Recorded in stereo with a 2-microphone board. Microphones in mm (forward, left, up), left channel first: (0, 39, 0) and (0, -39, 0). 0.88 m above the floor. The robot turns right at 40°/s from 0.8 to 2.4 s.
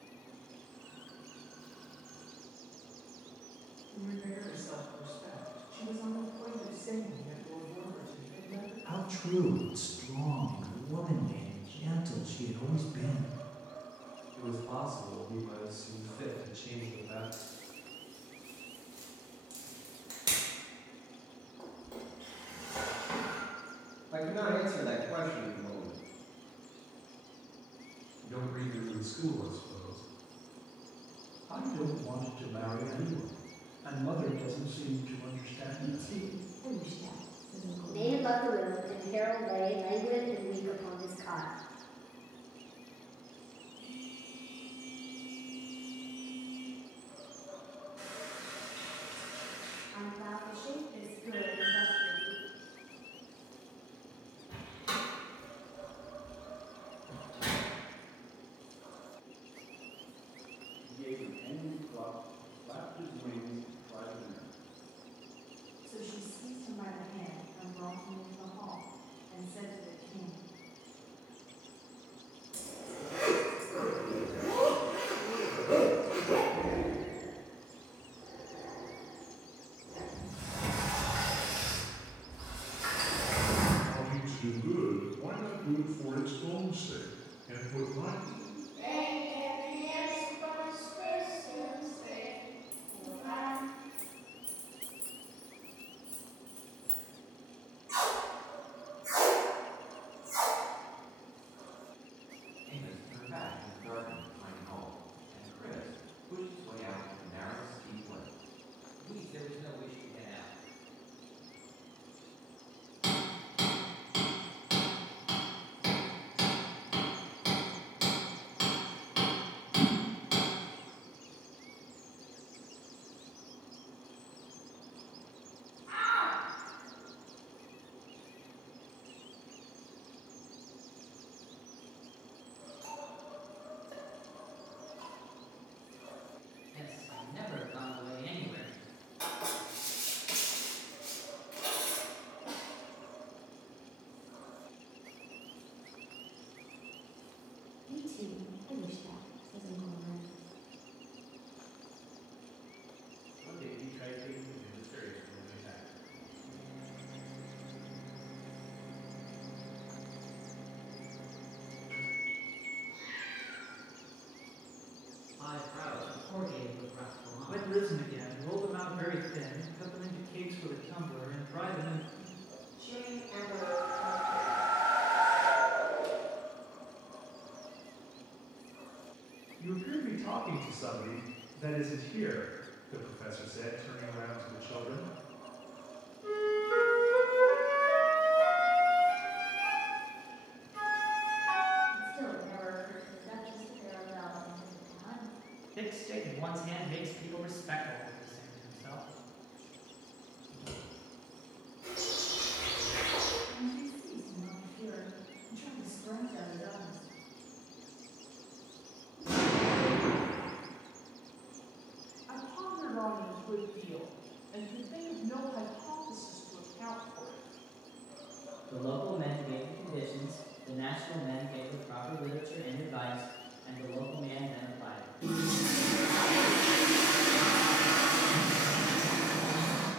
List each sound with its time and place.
3.9 s a woman speaking: 35° right (ahead or behind), 1.0 m
8.8 s a man speaking: 10° left (ahead or behind), 0.6 m
14.3 s a man speaking: 5° right (ahead or behind), 1.4 m
17.3 s a pop: 65° right (ahead or behind), 0.6 m
21.6 s a drawer: 25° left (ahead or behind), 1.1 m
24.1 s a man speaking: 45° right (ahead or behind), 0.7 m
28.2 s a man speaking: 35° left (ahead or behind), 1.0 m
31.5 s a man speaking: 30° right (ahead or behind), 0.8 m
35.8 s a woman speaking: 25° right (ahead or behind), 0.7 m
37.9 s a woman speaking: 20° left (ahead or behind), 0.8 m
43.8 s a phone buzzing: 65° right (ahead or behind), 0.9 m
48.0 s a running tap: 10° right (ahead or behind), 0.7 m
49.9 s a woman speaking: 20° right (ahead or behind), 1.0 m
51.3 s an alarm: 40° left (ahead or behind), 0.6 m
54.5 s a door slam: 70° left (ahead or behind), 0.9 m
60.8 s a man speaking: 5° left (ahead or behind), 0.8 m
65.8 s a woman speaking: 10° left (ahead or behind), 1.2 m
72.5 s a zipper: 10° left (ahead or behind), 0.5 m
76.5 s breathing: 75° right (ahead or behind), 0.7 m
80.1 s a sliding door: 10° right (ahead or behind), 1.0 m
83.8 s a man speaking: 25° right (ahead or behind), 0.6 m
88.2 s singing: 65° right (ahead or behind), 0.6 m
92.7 s keys jangling: 10° right (ahead or behind), 0.5 m
97.9 s tape being pulled: 55° right (ahead or behind), 0.7 m
102.7 s a man speaking: 35° right (ahead or behind), 0.6 m
109.0 s a man speaking: 10° left (ahead or behind), 1.5 m
113.0 s hammering: centre (ahead or behind), 1.2 m
119.8 s a thud: 15° left (ahead or behind), 0.7 m
125.9 s a shout: 70° left (ahead or behind), 1.3 m
132.8 s ticking: 80° right, 0.9 m
136.7 s a man speaking: centre (ahead or behind), 0.7 m
139.2 s writing: 15° left (ahead or behind), 1.5 m
142.5 s a snare drum: 10° right (ahead or behind), 0.8 m
147.9 s a woman speaking: 45° right (ahead or behind), 0.6 m
153.4 s a man speaking: 5° left (ahead or behind), 1.7 m
156.1 s a microwave: 5° left (ahead or behind), 1.3 m
162.8 s a cat meowing: 20° right (ahead or behind), 0.8 m
165.4 s a woman speaking: 5° left (ahead or behind), 1.3 m
167.5 s a man speaking: 20° left (ahead or behind), 0.6 m
172.1 s chewing: 55° left (ahead or behind), 1.5 m
173.6 s a whoosh: 50° right (ahead or behind), 0.5 m
179.6 s a man speaking: 35° left (ahead or behind), 0.6 m
186.2 s a flute: 15° right (ahead or behind), 0.7 m
191.9 s a woman speaking: 5° right (ahead or behind), 0.7 m
195.8 s a man speaking: 5° right (ahead or behind), 0.6 m
200.5 s scissors: centre (ahead or behind), 0.9 m
201.8 s a bird: 45° right (ahead or behind), 1.1 m
203.5 s a woman speaking: 40° right (ahead or behind), 0.9 m
209.2 s an explosion: 35° left (ahead or behind), 1.1 m
212.3 s a woman speaking: 35° left (ahead or behind), 0.5 m
218.7 s a man speaking: 30° left (ahead or behind), 0.8 m
225.2 s a toilet flushing: 30° left (ahead or behind), 1.0 m